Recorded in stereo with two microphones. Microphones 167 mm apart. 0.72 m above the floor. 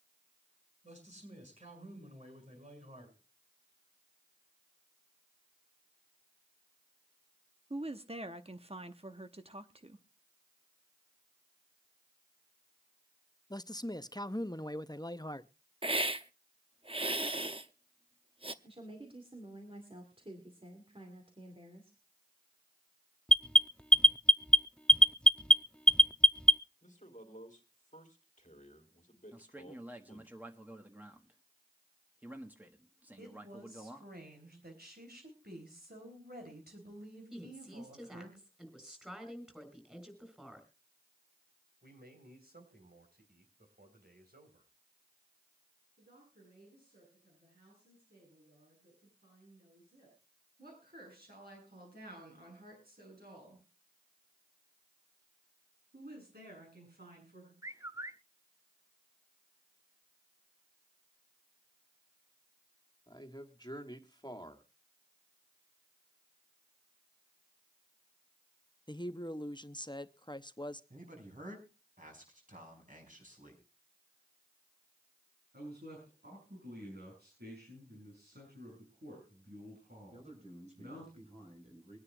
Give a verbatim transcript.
Thus dismissed, Calhoun went away with a light heart. Who is there I can find for her to talk to? Thus dismissed, Calhoun went away with a light heart. I shall maybe do some mowing myself too, he said, trying not to be embarrassed. Mister Ludlow's first terrier was a bit... Now straighten your legs and let your rifle go to the ground. He remonstrated, saying the rifle would go on. It was strange that she should be so ready to believe evil. He had seized his axe and was striding toward the edge of the forest. We may need something more to eat before the day is over. The doctor made the circuit of the house and stable yard, but could find no Zip. What curse shall I call down on heart so dull? Who is there I can find for her? I have journeyed far. The Hebrew allusion said Christ was... Anybody hurt? Asked Tom anxiously. I was left awkwardly enough stationed in the center of the court of the old hall. The other goons mounted behind and great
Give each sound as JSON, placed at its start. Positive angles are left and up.
{"t": 0.8, "sound": "a man speaking", "side_deg": -45, "distance_m": 7.0}
{"t": 7.7, "sound": "a woman speaking", "side_deg": -35, "distance_m": 0.9}
{"t": 13.5, "sound": "a man speaking", "side_deg": 25, "distance_m": 0.5}
{"t": 15.8, "sound": "a hiss", "side_deg": -35, "distance_m": 0.7}
{"t": 18.6, "sound": "a woman speaking", "side_deg": -35, "distance_m": 2.5}
{"t": 23.3, "sound": "an alarm", "side_deg": 5, "distance_m": 0.6}
{"t": 26.8, "sound": "a man speaking", "side_deg": 50, "distance_m": 2.5}
{"t": 29.3, "sound": "a man speaking", "side_deg": -10, "distance_m": 1.2}
{"t": 33.2, "sound": "a woman speaking", "side_deg": -70, "distance_m": 3.5}
{"t": 37.3, "sound": "a woman speaking", "side_deg": -5, "distance_m": 4.0}
{"t": 41.8, "sound": "a man speaking", "side_deg": -70, "distance_m": 4.0}
{"t": 46.0, "sound": "a woman speaking", "side_deg": -70, "distance_m": 8.5}
{"t": 50.6, "sound": "a woman speaking", "side_deg": -65, "distance_m": 8.5}
{"t": 55.9, "sound": "a woman speaking", "side_deg": -75, "distance_m": 9.5}
{"t": 57.6, "sound": "a bird", "side_deg": -20, "distance_m": 0.6}
{"t": 63.1, "sound": "a man speaking", "side_deg": 25, "distance_m": 1.6}
{"t": 68.9, "sound": "a woman speaking", "side_deg": 25, "distance_m": 0.7}
{"t": 70.9, "sound": "a man speaking", "side_deg": -50, "distance_m": 5.5}
{"t": 75.5, "sound": "a man speaking", "side_deg": -75, "distance_m": 7.0}
{"t": 80.1, "sound": "a man speaking", "side_deg": -45, "distance_m": 4.0}